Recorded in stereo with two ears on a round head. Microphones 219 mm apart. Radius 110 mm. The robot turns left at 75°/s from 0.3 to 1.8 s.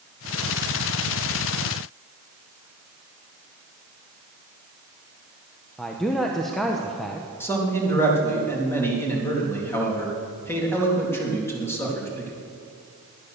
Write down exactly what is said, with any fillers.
I do not disguise the fact. Some indirectly and many inadvertently, however, paid eloquent tribute to the suffrage picket.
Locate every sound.
5.8 s a man speaking: centre (ahead or behind), 0.9 m
7.4 s a man speaking: 10° left (ahead or behind), 3.5 m